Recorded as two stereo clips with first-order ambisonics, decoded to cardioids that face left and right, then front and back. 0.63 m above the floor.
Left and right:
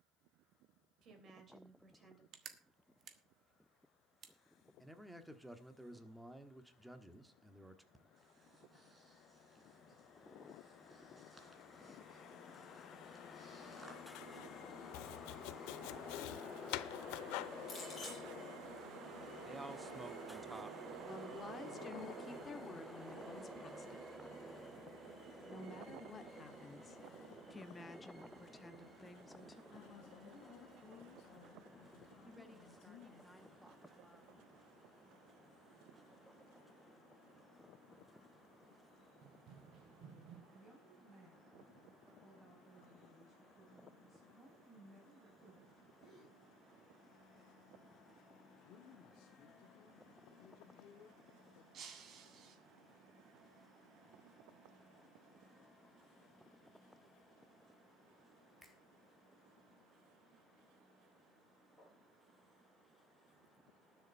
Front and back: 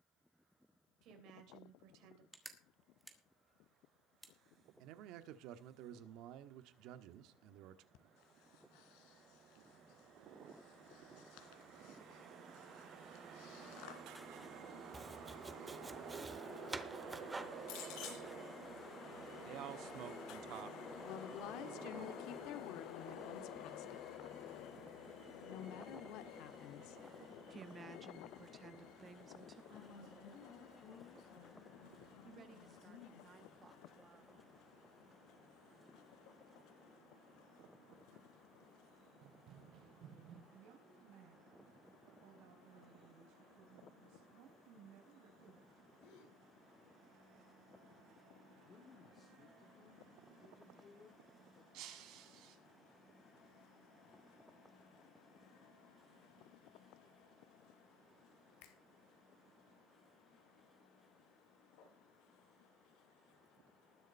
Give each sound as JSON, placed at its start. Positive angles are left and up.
{"t": 1.0, "sound": "a woman speaking", "azimuth_deg": -140, "distance_m": 3.0}
{"t": 2.3, "sound": "crushing", "azimuth_deg": -100, "distance_m": 1.3}
{"t": 4.8, "sound": "a man speaking", "azimuth_deg": -175, "distance_m": 1.2}
{"t": 7.9, "sound": "breathing", "azimuth_deg": -10, "distance_m": 2.5}
{"t": 14.9, "sound": "chopping", "azimuth_deg": 105, "distance_m": 0.7}
{"t": 17.7, "sound": "a clink", "azimuth_deg": 20, "distance_m": 8.5}
{"t": 19.4, "sound": "a man speaking", "azimuth_deg": -165, "distance_m": 0.8}
{"t": 21.0, "sound": "a woman speaking", "azimuth_deg": 20, "distance_m": 1.3}
{"t": 27.5, "sound": "a woman speaking", "azimuth_deg": 150, "distance_m": 0.9}
{"t": 29.7, "sound": "a woman speaking", "azimuth_deg": 35, "distance_m": 4.5}
{"t": 32.2, "sound": "a woman speaking", "azimuth_deg": 180, "distance_m": 1.1}
{"t": 39.2, "sound": "running footsteps", "azimuth_deg": -140, "distance_m": 2.5}
{"t": 40.5, "sound": "a woman speaking", "azimuth_deg": -175, "distance_m": 5.0}
{"t": 46.0, "sound": "a gasp", "azimuth_deg": -15, "distance_m": 6.5}
{"t": 48.6, "sound": "a man speaking", "azimuth_deg": 60, "distance_m": 1.3}
{"t": 51.7, "sound": "breaking glass", "azimuth_deg": -145, "distance_m": 2.0}
{"t": 58.6, "sound": "a finger snap", "azimuth_deg": 0, "distance_m": 1.9}
{"t": 61.8, "sound": "tapping", "azimuth_deg": 0, "distance_m": 9.0}